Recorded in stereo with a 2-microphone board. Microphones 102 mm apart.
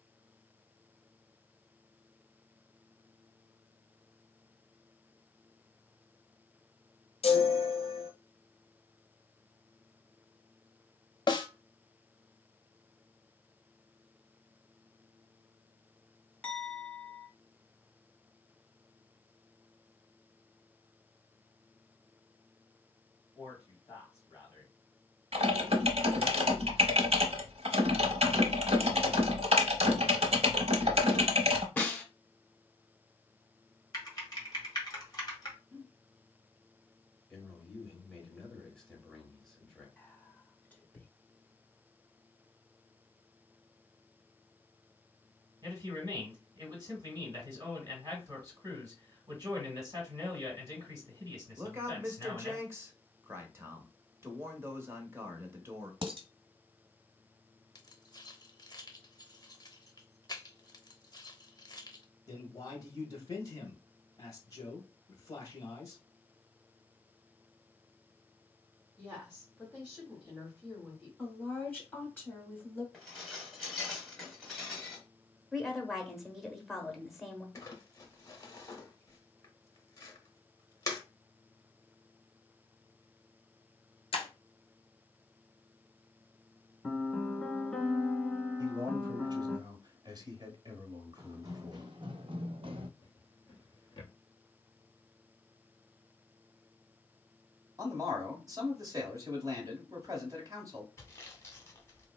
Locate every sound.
7.2 s a chime: 60° left (ahead or behind), 1.1 m
11.3 s a snare drum: 45° left (ahead or behind), 0.7 m
16.4 s a clink: 10° left (ahead or behind), 0.8 m
23.4 s a man speaking: 30° left (ahead or behind), 2 m
25.3 s typing on a keyboard: 70° right (ahead or behind), 0.7 m
31.8 s a snare drum: 15° left (ahead or behind), 1.1 m
33.9 s typing on a keyboard: 35° left (ahead or behind), 1.9 m
35.7 s a giggle: 10° right (ahead or behind), 1.5 m
37.3 s a man speaking: 5° left (ahead or behind), 1.6 m
40.0 s whispering: 15° left (ahead or behind), 1.0 m
45.6 s a man speaking: 35° right (ahead or behind), 1.6 m
51.6 s a man speaking: 25° right (ahead or behind), 0.9 m
56.0 s dishes clattering: 55° right (ahead or behind), 1.3 m
57.8 s keys jangling: 40° left (ahead or behind), 0.7 m
62.3 s a man speaking: 35° left (ahead or behind), 1.5 m
69.0 s a woman speaking: centre (ahead or behind), 1.4 m
71.2 s a woman speaking: 20° left (ahead or behind), 1.9 m
72.9 s dishes clattering: 5° left (ahead or behind), 1.4 m
75.5 s a woman speaking: centre (ahead or behind), 0.9 m
77.5 s crumpling: 30° left (ahead or behind), 1.0 m
84.1 s breaking glass: 60° left (ahead or behind), 1.1 m
86.8 s a piano: 5° left (ahead or behind), 0.5 m
88.6 s a man speaking: 40° right (ahead or behind), 1.1 m
91.2 s running footsteps: 30° right (ahead or behind), 1.0 m; by 92.9 s 55° right (ahead or behind), 0.7 m
93.0 s a drawer: 45° left (ahead or behind), 1.7 m
97.8 s a man speaking: 35° right (ahead or behind), 1.3 m
101.0 s sawing: 25° left (ahead or behind), 1.2 m